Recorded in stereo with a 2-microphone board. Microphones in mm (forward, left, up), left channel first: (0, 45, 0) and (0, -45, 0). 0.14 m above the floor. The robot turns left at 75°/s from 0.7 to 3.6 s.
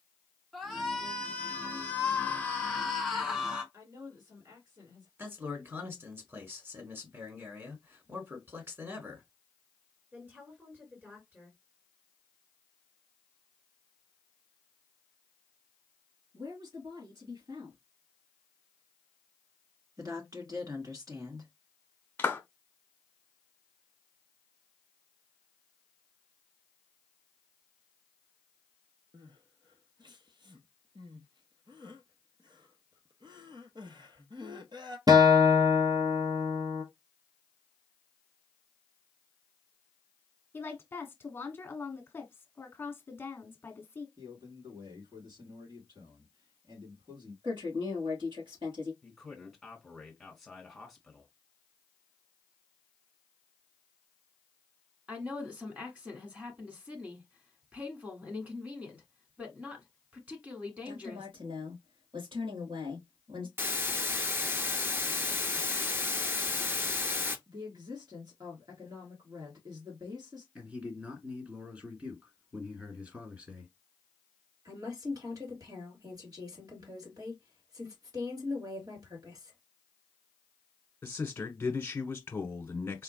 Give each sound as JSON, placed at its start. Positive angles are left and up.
{"t": 0.5, "sound": "a shout", "side_deg": 0, "distance_m": 1.1}
{"t": 3.7, "sound": "a woman speaking", "side_deg": -50, "distance_m": 2.5}
{"t": 5.2, "sound": "a man speaking", "side_deg": -25, "distance_m": 1.4}
{"t": 10.1, "sound": "a woman speaking", "side_deg": -20, "distance_m": 2.5}
{"t": 16.3, "sound": "a woman speaking", "side_deg": -55, "distance_m": 2.5}
{"t": 20.0, "sound": "a woman speaking", "side_deg": -45, "distance_m": 1.7}
{"t": 22.2, "sound": "a clap", "side_deg": 25, "distance_m": 0.8}
{"t": 29.1, "sound": "crying", "side_deg": -60, "distance_m": 0.8}
{"t": 35.1, "sound": "a guitar", "side_deg": -50, "distance_m": 0.9}
{"t": 40.5, "sound": "a woman speaking", "side_deg": 25, "distance_m": 1.1}
{"t": 44.2, "sound": "a man speaking", "side_deg": -60, "distance_m": 3.5}
{"t": 47.4, "sound": "a woman speaking", "side_deg": -65, "distance_m": 2.5}
{"t": 49.0, "sound": "a man speaking", "side_deg": 0, "distance_m": 1.4}
{"t": 55.1, "sound": "a woman speaking", "side_deg": -15, "distance_m": 1.2}
{"t": 60.9, "sound": "a woman speaking", "side_deg": -70, "distance_m": 3.5}
{"t": 63.6, "sound": "a hiss", "side_deg": -25, "distance_m": 0.6}
{"t": 67.5, "sound": "a woman speaking", "side_deg": -55, "distance_m": 1.8}
{"t": 70.5, "sound": "a man speaking", "side_deg": -15, "distance_m": 1.7}
{"t": 74.7, "sound": "a woman speaking", "side_deg": -45, "distance_m": 2.5}
{"t": 81.0, "sound": "a man speaking", "side_deg": 25, "distance_m": 1.2}